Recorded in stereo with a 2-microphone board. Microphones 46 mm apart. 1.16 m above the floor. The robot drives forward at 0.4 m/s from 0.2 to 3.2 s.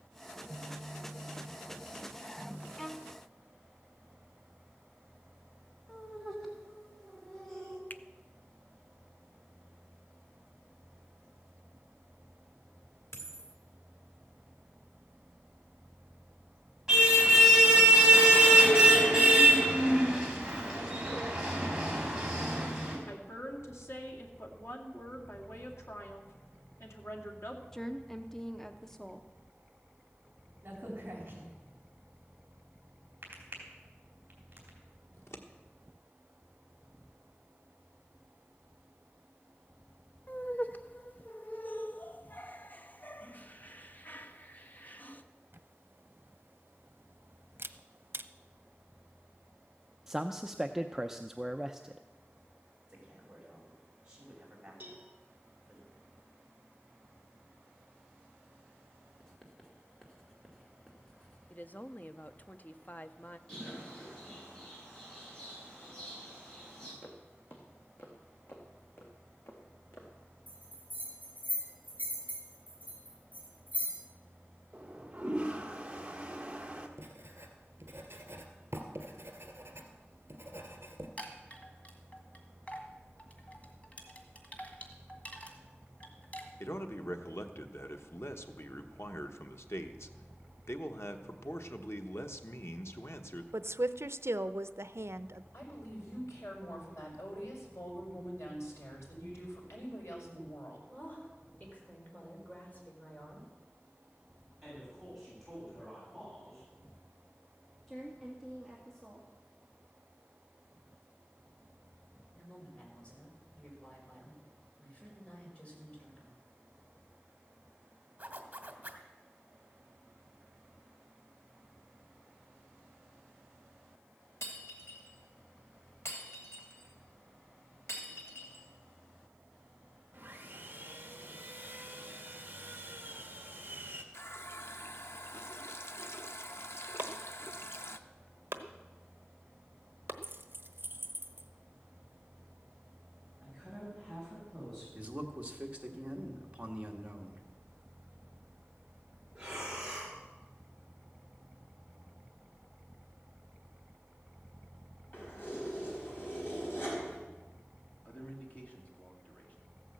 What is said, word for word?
One word by way of triumph, and to render nocturne emptying of the soul. Knuckle cracking. Some suspected persons were arrested. It is only about twenty-five miles. It ought to be recollected that if less will be required from the states, they will have proportionably less means to answer. But swifter still was the hand of... I believe you care more for that odious, vulgar woman downstairs than you do for anybody else in the world. Oh, exclaimed Mother, grasping my arm. And of course you told her I was. Turn emptying at the soul. A moment, mademoiselle, replied Mother. My friend and I have just finished our talk. His look was fixed again upon the unknown. Other indications of long duration.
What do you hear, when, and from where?
0.3 s a phone buzzing: 45° right (ahead or behind), 0.8 m; by 2.7 s 20° right (ahead or behind), 1.6 m
2.8 s a violin: 10° left (ahead or behind), 0.6 m
5.9 s laughter: 10° left (ahead or behind), 3.5 m
7.9 s a finger snap: 40° left (ahead or behind), 0.5 m
13.1 s a dropped coin: 70° left (ahead or behind), 2 m
16.9 s a car horn: 15° right (ahead or behind), 4 m
23.1 s a woman speaking: 85° left, 2 m
27.7 s a woman speaking: 10° left (ahead or behind), 0.6 m
30.6 s a crack: 45° right (ahead or behind), 3.5 m
35.1 s scissors: 65° left (ahead or behind), 1.2 m
40.3 s laughter: 40° left (ahead or behind), 1.1 m
45.5 s a camera shutter: 55° right (ahead or behind), 0.6 m
50.1 s a man speaking: 5° right (ahead or behind), 0.5 m
52.9 s a man speaking: 15° right (ahead or behind), 5.5 m
54.8 s a cowbell: 40° right (ahead or behind), 2.5 m
59.2 s writing: 10° left (ahead or behind), 2.5 m
61.5 s a woman speaking: 40° left (ahead or behind), 0.6 m
63.5 s a bird: 20° left (ahead or behind), 8 m
67.0 s footsteps: 40° left (ahead or behind), 3 m; by 70.1 s 65° left (ahead or behind), 4 m
70.5 s a bell: 35° left (ahead or behind), 6.5 m
74.7 s a toilet flushing: 25° right (ahead or behind), 1.4 m
77.0 s writing: 65° right (ahead or behind), 2 m
81.2 s a chime: 35° left (ahead or behind), 1.9 m
86.6 s a man speaking: 70° left (ahead or behind), 1.1 m
93.5 s a woman speaking: 70° right (ahead or behind), 0.6 m
95.5 s a woman speaking: 75° left (ahead or behind), 5 m
100.9 s a woman speaking: 40° left (ahead or behind), 4.5 m
104.6 s a man speaking: 5° left (ahead or behind), 8 m
107.9 s a woman speaking: 10° left (ahead or behind), 2 m
112.3 s a woman speaking: 30° left (ahead or behind), 5 m
118.2 s a zipper: 35° right (ahead or behind), 1.5 m
124.4 s breaking glass: 75° left (ahead or behind), 3 m
130.1 s sawing: 40° right (ahead or behind), 1.5 m
134.1 s a running tap: 60° left (ahead or behind), 0.7 m
137.0 s chopping: 55° right (ahead or behind), 1.0 m
140.2 s keys jangling: 50° right (ahead or behind), 0.8 m
143.4 s a woman speaking: 10° left (ahead or behind), 6.5 m
144.9 s a man speaking: 25° right (ahead or behind), 2.0 m
149.3 s breathing: 15° right (ahead or behind), 6 m
155.1 s keys jangling: 50° left (ahead or behind), 4.5 m
158.1 s a man speaking: 35° left (ahead or behind), 2.5 m